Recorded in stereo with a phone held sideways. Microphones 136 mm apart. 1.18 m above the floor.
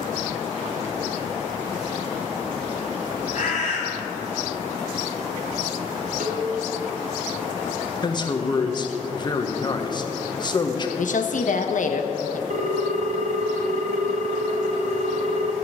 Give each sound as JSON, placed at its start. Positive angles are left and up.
{"t": 3.3, "sound": "a bird", "side_deg": 60, "distance_m": 3.5}
{"t": 6.2, "sound": "a cowbell", "side_deg": -75, "distance_m": 2.0}
{"t": 8.0, "sound": "a man speaking", "side_deg": 35, "distance_m": 1.3}
{"t": 11.0, "sound": "a woman speaking", "side_deg": 70, "distance_m": 1.3}
{"t": 12.5, "sound": "a ringtone", "side_deg": -70, "distance_m": 1.1}